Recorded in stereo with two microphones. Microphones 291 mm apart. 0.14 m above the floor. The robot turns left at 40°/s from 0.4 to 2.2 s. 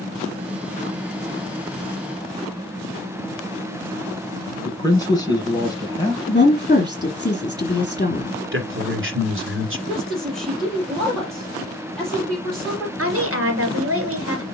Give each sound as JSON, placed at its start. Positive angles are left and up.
{"t": 4.6, "sound": "a man speaking", "side_deg": 15, "distance_m": 3.5}
{"t": 6.3, "sound": "a woman speaking", "side_deg": 25, "distance_m": 1.8}
{"t": 8.5, "sound": "a man speaking", "side_deg": -45, "distance_m": 2.0}
{"t": 9.9, "sound": "a woman speaking", "side_deg": 0, "distance_m": 4.0}
{"t": 13.0, "sound": "a woman speaking", "side_deg": -55, "distance_m": 2.0}